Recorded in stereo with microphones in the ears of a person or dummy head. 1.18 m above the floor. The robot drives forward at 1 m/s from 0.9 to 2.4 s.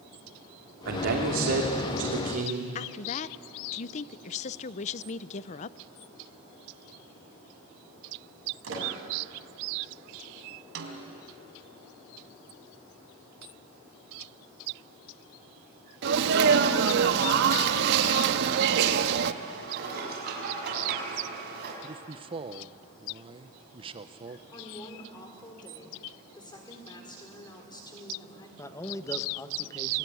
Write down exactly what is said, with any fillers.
And Daniel said to the king, "After that, do you think that your sister wishes me to give her up?" If we fall, why, we shall fall. On one awful day, the second master announced to me that not only does occupation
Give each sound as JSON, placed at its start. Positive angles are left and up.
{"t": 0.8, "sound": "a man speaking", "side_deg": -80, "distance_m": 3.0}
{"t": 2.8, "sound": "a woman speaking", "side_deg": 40, "distance_m": 0.7}
{"t": 8.6, "sound": "a squeak", "side_deg": -85, "distance_m": 7.0}
{"t": 10.8, "sound": "a snare drum", "side_deg": -70, "distance_m": 3.5}
{"t": 16.0, "sound": "a sneeze", "side_deg": -65, "distance_m": 1.5}
{"t": 19.4, "sound": "dishes clattering", "side_deg": -55, "distance_m": 6.0}
{"t": 21.8, "sound": "a man speaking", "side_deg": -30, "distance_m": 1.0}
{"t": 24.5, "sound": "a woman speaking", "side_deg": 25, "distance_m": 3.5}
{"t": 28.6, "sound": "a man speaking", "side_deg": 15, "distance_m": 1.4}